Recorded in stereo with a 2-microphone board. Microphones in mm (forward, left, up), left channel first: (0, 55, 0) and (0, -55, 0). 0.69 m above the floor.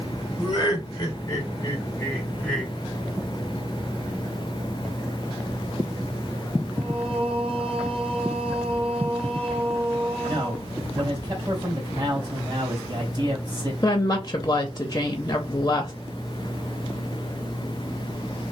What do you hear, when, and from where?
0.4 s laughter: 40° left (ahead or behind), 2.5 m; by 2.7 s centre (ahead or behind), 1.7 m
6.8 s singing: 60° right (ahead or behind), 0.8 m
10.2 s a man speaking: 45° right (ahead or behind), 2.5 m
13.8 s a woman speaking: 30° left (ahead or behind), 0.9 m